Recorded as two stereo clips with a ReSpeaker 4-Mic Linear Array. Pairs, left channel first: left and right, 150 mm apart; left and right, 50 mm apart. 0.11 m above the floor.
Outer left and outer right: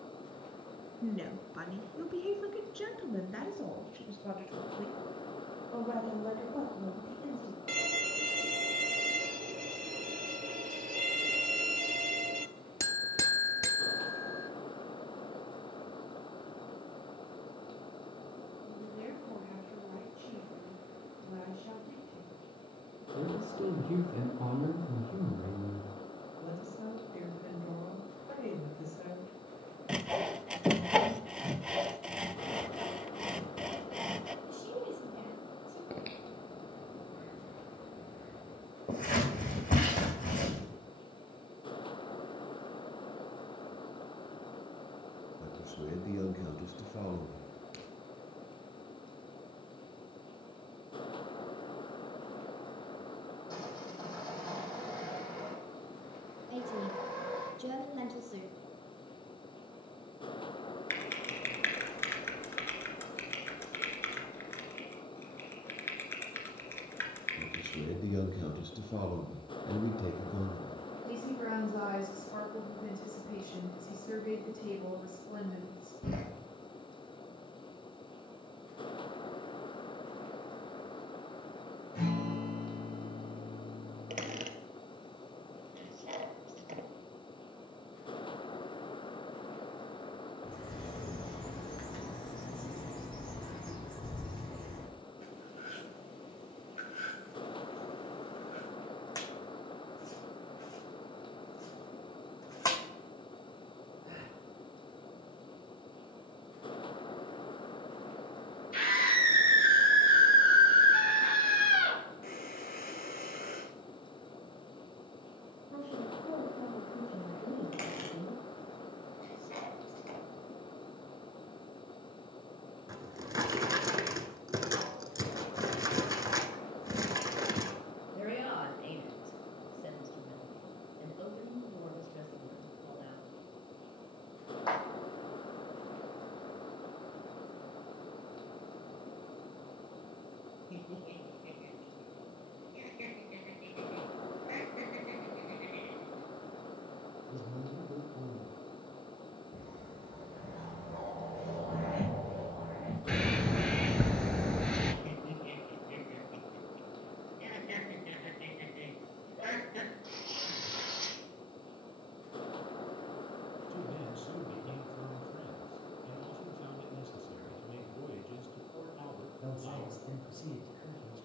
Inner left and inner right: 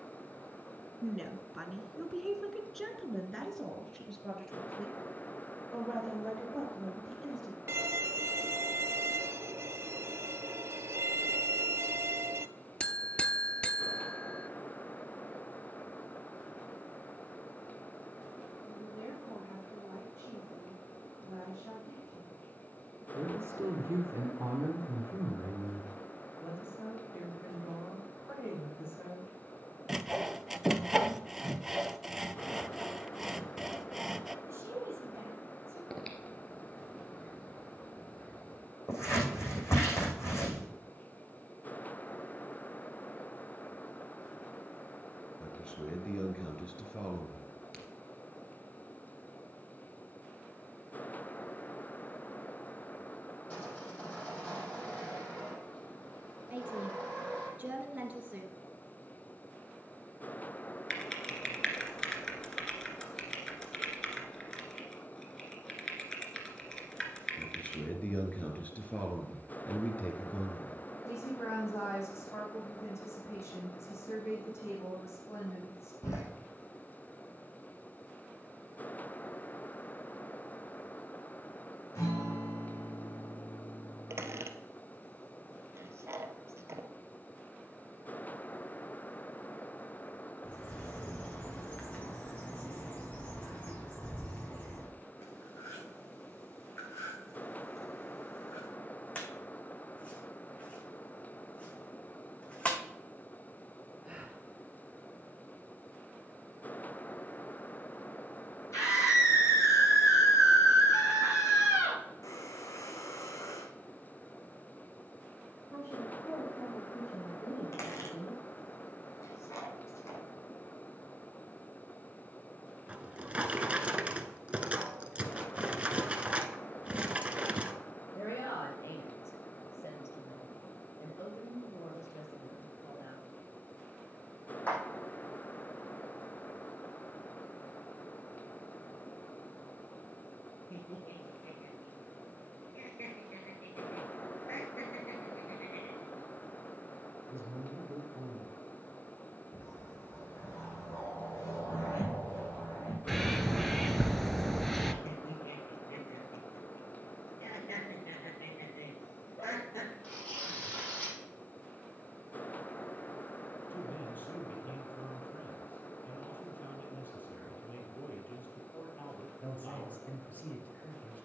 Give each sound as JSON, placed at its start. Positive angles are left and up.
{"t": 1.0, "sound": "a woman speaking", "side_deg": -5, "distance_m": 1.2}
{"t": 7.7, "sound": "a violin", "side_deg": -65, "distance_m": 0.5}
{"t": 12.8, "sound": "a buzzer", "side_deg": 20, "distance_m": 0.6}
{"t": 18.6, "sound": "a woman speaking", "side_deg": 50, "distance_m": 6.5}
{"t": 23.1, "sound": "a man speaking", "side_deg": -50, "distance_m": 2.0}
{"t": 26.4, "sound": "a woman speaking", "side_deg": 45, "distance_m": 5.0}
{"t": 29.9, "sound": "sawing", "side_deg": -5, "distance_m": 0.5}
{"t": 34.5, "sound": "a woman speaking", "side_deg": -60, "distance_m": 3.0}
{"t": 35.9, "sound": "breathing", "side_deg": 10, "distance_m": 2.0}
{"t": 38.9, "sound": "scissors", "side_deg": 60, "distance_m": 7.0}
{"t": 45.4, "sound": "a man speaking", "side_deg": 20, "distance_m": 1.8}
{"t": 47.7, "sound": "a crack", "side_deg": 15, "distance_m": 2.5}
{"t": 53.5, "sound": "sawing", "side_deg": 25, "distance_m": 5.0}
{"t": 56.5, "sound": "a woman speaking", "side_deg": -25, "distance_m": 1.9}
{"t": 60.9, "sound": "typing on a keyboard", "side_deg": 15, "distance_m": 2.0}
{"t": 67.4, "sound": "a man speaking", "side_deg": 30, "distance_m": 2.0}
{"t": 71.1, "sound": "a woman speaking", "side_deg": 60, "distance_m": 6.0}
{"t": 76.0, "sound": "a door slam", "side_deg": 70, "distance_m": 4.0}
{"t": 82.0, "sound": "a guitar", "side_deg": 85, "distance_m": 5.5}
{"t": 84.1, "sound": "a squeak", "side_deg": -60, "distance_m": 1.3}
{"t": 90.4, "sound": "a bird", "side_deg": 30, "distance_m": 4.5}
{"t": 95.2, "sound": "cutlery clinking", "side_deg": 50, "distance_m": 5.0}
{"t": 99.2, "sound": "a squeak", "side_deg": 25, "distance_m": 1.7}
{"t": 104.0, "sound": "a gasp", "side_deg": -20, "distance_m": 2.0}
{"t": 108.7, "sound": "a scream", "side_deg": 70, "distance_m": 6.0}
{"t": 112.2, "sound": "breathing", "side_deg": 85, "distance_m": 1.1}
{"t": 115.7, "sound": "a woman speaking", "side_deg": 45, "distance_m": 4.5}
{"t": 117.7, "sound": "a squeak", "side_deg": 65, "distance_m": 4.0}
{"t": 122.9, "sound": "a drawer", "side_deg": -25, "distance_m": 1.0}
{"t": 128.1, "sound": "a woman speaking", "side_deg": 60, "distance_m": 3.5}
{"t": 134.7, "sound": "a clap", "side_deg": 30, "distance_m": 5.0}
{"t": 140.7, "sound": "laughter", "side_deg": 45, "distance_m": 1.6}
{"t": 147.3, "sound": "a man speaking", "side_deg": -50, "distance_m": 3.0}
{"t": 149.5, "sound": "a whoosh", "side_deg": 70, "distance_m": 5.0}
{"t": 153.1, "sound": "a bird", "side_deg": 5, "distance_m": 1.1}
{"t": 155.0, "sound": "laughter", "side_deg": 60, "distance_m": 3.0}
{"t": 160.0, "sound": "tearing paper", "side_deg": 30, "distance_m": 4.5}
{"t": 163.7, "sound": "a man speaking", "side_deg": 40, "distance_m": 3.5}
{"t": 169.4, "sound": "a man speaking", "side_deg": 30, "distance_m": 2.5}